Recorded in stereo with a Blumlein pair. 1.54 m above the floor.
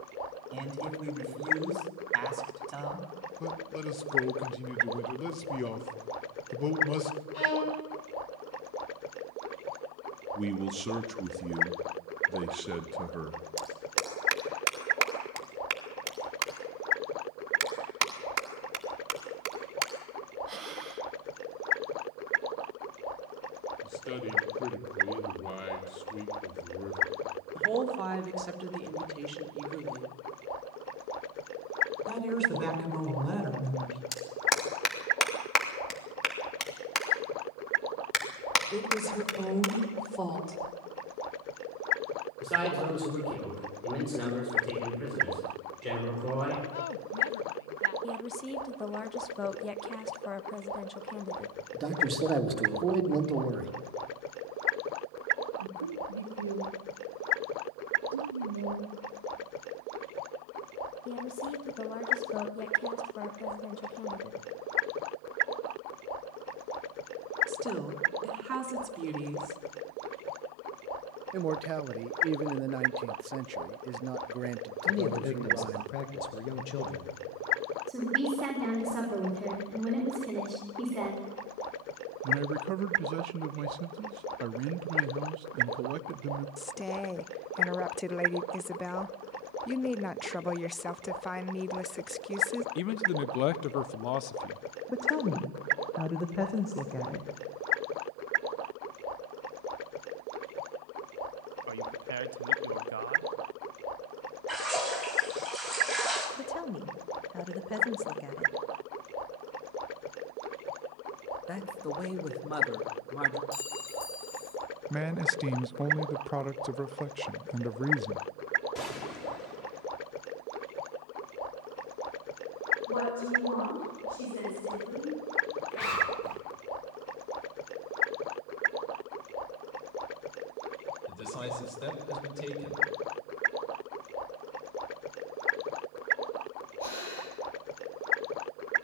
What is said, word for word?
And if we refuse? Asked Tom. But let us go, continued the winter. Let's be off. The boat must... We will search with you, they said to her. He studied critically the wide sweep of the river. The whole five accepted the invitation eagerly. That here's the back of our letter. It was her own fault. Besides those who were killed, immense numbers were taken prisoners. General Croy. Oh, never. He had received the largest vote yet cast for a presidential candidate. The doctor said I was to avoid mental worry. He had received the largest vote yet cast for a presidential candidate. Still, it has its beauties. Immortality, even in the nineteenth century, is not granted to any of the victims in practice were young children. So the beast sat down to supper with her, and when it was finished, he said, When I recovered possession of my senses, I ran to my house and collected them. Stay, interrupted Lady Isabel. You need not trouble yourself to find needless excuses. Even to the neglect of her philosophy. But tell me, how do the peasants look at it? Are you prepared to meet your God? But tell me, how do the peasants look at it? That's the way with Mother, Margaret. Man esteems only the products of reflection and of reason. What do you want? She said simply. The decisive step has been taken.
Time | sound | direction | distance
0.5 | a man speaking | 25° right | 4 m
3.4 | a man speaking | 25° left | 2 m
7.3 | a violin | 40° left | 6 m
10.3 | a man speaking | 20° right | 1.2 m
13.6 | a clap | 40° right | 2 m
20.5 | breathing | 20° right | 1.7 m
23.8 | a man speaking | 35° left | 3 m
27.6 | a woman speaking | 25° right | 2.5 m
32.1 | a woman speaking | 15° right | 7.5 m
34.1 | a clap | 15° left | 3 m
38.7 | a woman speaking | 10° left | 5 m
42.4 | a man speaking | 15° left | 6.5 m
46.7 | a woman speaking | 60° left | 0.7 m
48.0 | a woman speaking | 15° left | 1.9 m
51.7 | a man speaking | 20° right | 3 m
55.6 | a woman speaking | 65° right | 1.4 m
61.0 | a woman speaking | 35° left | 2 m
67.5 | a woman speaking | 30° right | 3.5 m
71.3 | a man speaking | 35° right | 0.6 m
74.8 | a man speaking | 40° left | 2.0 m
77.9 | a woman speaking | 15° right | 4.5 m
82.2 | a man speaking | 40° right | 0.7 m
86.6 | a woman speaking | 5° left | 0.6 m
92.8 | a man speaking | 40° left | 0.7 m
94.9 | a woman speaking | 10° left | 1.7 m
101.7 | a man speaking | 65° right | 0.7 m
104.5 | a splash | 5° left | 7.5 m
106.4 | a woman speaking | 25° left | 1.8 m
111.5 | a man speaking | 15° left | 2 m
113.5 | a clink | 45° left | 3.5 m
114.9 | a man speaking | 10° right | 0.5 m
118.8 | a gunshot | 15° left | 3 m
122.9 | a woman speaking | 70° left | 8.5 m
125.7 | a zipper | 40° left | 9.5 m
131.1 | a man speaking | 20° left | 5.5 m
136.8 | breathing | 65° left | 8 m